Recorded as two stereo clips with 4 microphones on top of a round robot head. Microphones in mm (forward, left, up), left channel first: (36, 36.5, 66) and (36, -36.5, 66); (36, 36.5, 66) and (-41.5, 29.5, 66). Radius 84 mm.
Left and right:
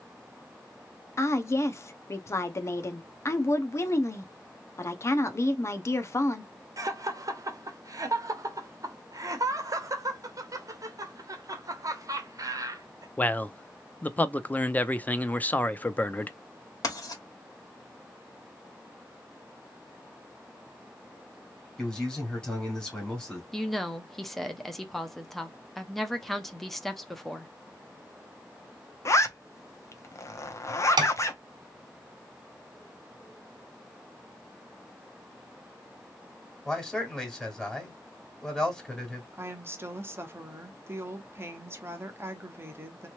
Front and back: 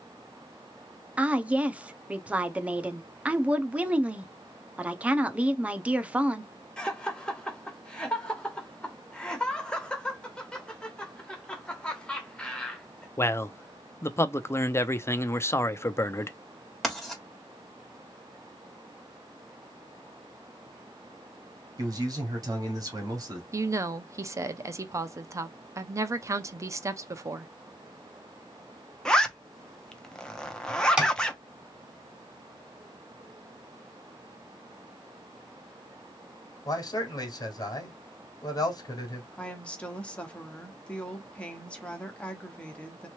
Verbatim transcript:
"Ah, yes," replied the maiden, "I would willingly, but I cannot leave my dear fawn." Well, the public learned everything and were sorry for Bernard. He was using her tongue in this way most of the... "You know," he said as he paused at the top, "I've never counted these steps before." "Why, certainly," says I. "What else could it have..." "I am still a sufferer. The old pains rather aggravated the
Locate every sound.
1.2 s a woman speaking: 120° left, 0.7 m
6.8 s laughter: 70° right, 1.2 m
13.2 s a man speaking: 35° left, 0.7 m
16.8 s writing: 90° left, 2.0 m
21.8 s a man speaking: 170° left, 2 m
23.5 s a woman speaking: 175° left, 0.7 m
29.1 s a zipper: 80° left, 0.9 m
31.0 s tapping: 100° right, 1.3 m
36.6 s a man speaking: 5° left, 1.9 m
39.3 s a woman speaking: 60° right, 1.1 m